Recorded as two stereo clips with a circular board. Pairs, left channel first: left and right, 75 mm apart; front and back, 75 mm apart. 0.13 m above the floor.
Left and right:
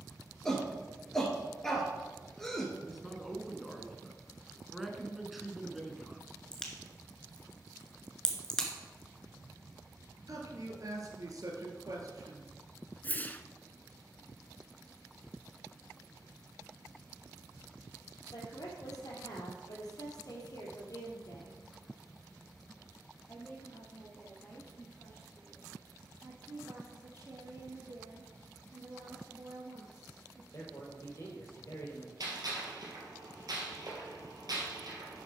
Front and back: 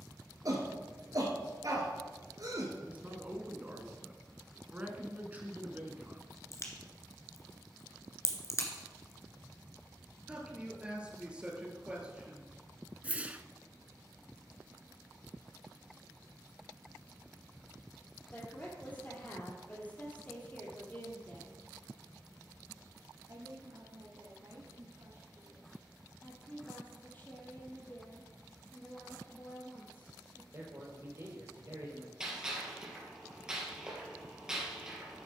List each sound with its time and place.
0.5 s a shout: 175° left, 2.5 m
2.8 s a man speaking: 175° right, 1.4 m
6.5 s a crack: 15° left, 1.7 m
10.3 s a man speaking: 105° right, 2.5 m
13.0 s a whoosh: 130° left, 0.6 m
18.3 s a woman speaking: 70° left, 3.5 m
23.3 s a woman speaking: 155° left, 3 m
26.2 s a woman speaking: 60° right, 3 m
30.5 s a man speaking: 130° left, 3.5 m
32.2 s a gunshot: 100° right, 3 m